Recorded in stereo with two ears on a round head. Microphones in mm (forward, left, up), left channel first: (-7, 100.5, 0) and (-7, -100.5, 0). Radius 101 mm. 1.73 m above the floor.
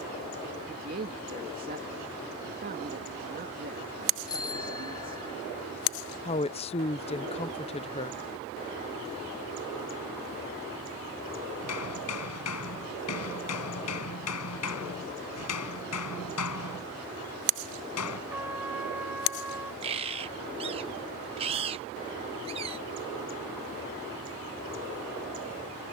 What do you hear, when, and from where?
0.7 s a man speaking: 40° right (ahead or behind)
4.3 s a bicycle bell: 20° left (ahead or behind)
6.2 s a woman speaking: 30° left (ahead or behind)
11.6 s hammering: 80° left
18.3 s a trumpet: 5° right (ahead or behind)
19.8 s a bird: 25° right (ahead or behind)